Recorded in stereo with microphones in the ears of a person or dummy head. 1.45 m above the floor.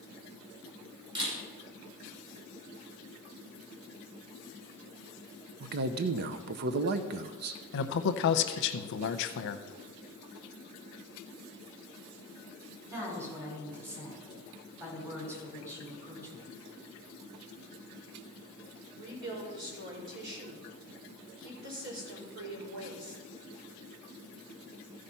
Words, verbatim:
What can I do now before the light goes? In a public house kitchen with a large fire. That is what I need to say, by the words for which you reproach me. Rebuild destroyed tissue. Keep the system free of waste.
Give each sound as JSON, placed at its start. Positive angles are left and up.
{"t": 1.1, "sound": "a camera shutter", "side_deg": -30, "distance_m": 4.5}
{"t": 5.6, "sound": "a man speaking", "side_deg": -55, "distance_m": 0.7}
{"t": 7.7, "sound": "a man speaking", "side_deg": 65, "distance_m": 0.8}
{"t": 12.9, "sound": "a woman speaking", "side_deg": -15, "distance_m": 4.0}
{"t": 19.0, "sound": "a woman speaking", "side_deg": -65, "distance_m": 5.0}